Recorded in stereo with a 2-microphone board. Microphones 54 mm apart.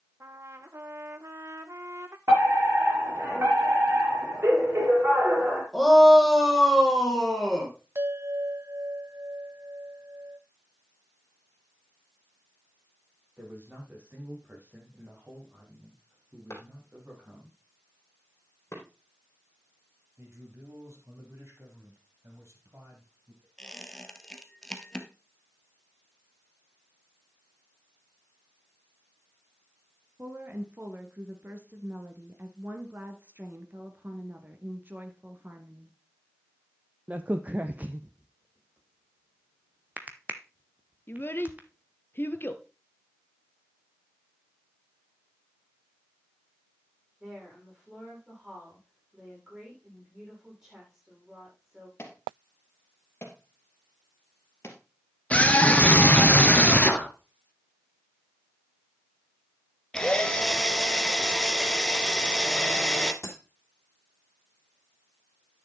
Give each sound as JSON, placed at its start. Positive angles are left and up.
{"t": 0.2, "sound": "a trumpet", "side_deg": -60, "distance_m": 0.7}
{"t": 2.3, "sound": "a fire alarm", "side_deg": -50, "distance_m": 4.0}
{"t": 5.7, "sound": "a shout", "side_deg": 0, "distance_m": 4.5}
{"t": 8.0, "sound": "a bell", "side_deg": -45, "distance_m": 0.6}
{"t": 13.4, "sound": "a man speaking", "side_deg": -30, "distance_m": 5.0}
{"t": 16.5, "sound": "a clap", "side_deg": 55, "distance_m": 3.5}
{"t": 20.2, "sound": "a man speaking", "side_deg": -60, "distance_m": 3.0}
{"t": 23.6, "sound": "a squeak", "side_deg": 15, "distance_m": 1.2}
{"t": 30.2, "sound": "a woman speaking", "side_deg": -35, "distance_m": 1.5}
{"t": 37.1, "sound": "a crack", "side_deg": -30, "distance_m": 0.9}
{"t": 41.1, "sound": "a child speaking", "side_deg": 45, "distance_m": 1.1}
{"t": 47.2, "sound": "a woman speaking", "side_deg": -15, "distance_m": 7.5}
{"t": 52.0, "sound": "an alarm", "side_deg": 55, "distance_m": 2.5}
{"t": 55.3, "sound": "a scream", "side_deg": 30, "distance_m": 1.4}
{"t": 59.9, "sound": "a drill", "side_deg": 15, "distance_m": 1.0}
{"t": 63.2, "sound": "breaking glass", "side_deg": 75, "distance_m": 2.5}